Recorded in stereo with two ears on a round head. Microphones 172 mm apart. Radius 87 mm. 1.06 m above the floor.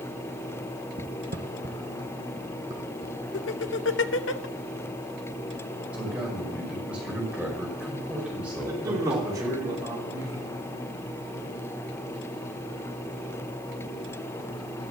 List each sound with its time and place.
1.0 s footsteps: 55° right (ahead or behind), 2 m; by 4.1 s 5° left (ahead or behind), 3 m
3.3 s laughter: 75° left (ahead or behind), 1.0 m
5.9 s a man speaking: 5° right (ahead or behind), 5 m
8.7 s a man speaking: 20° right (ahead or behind), 3.5 m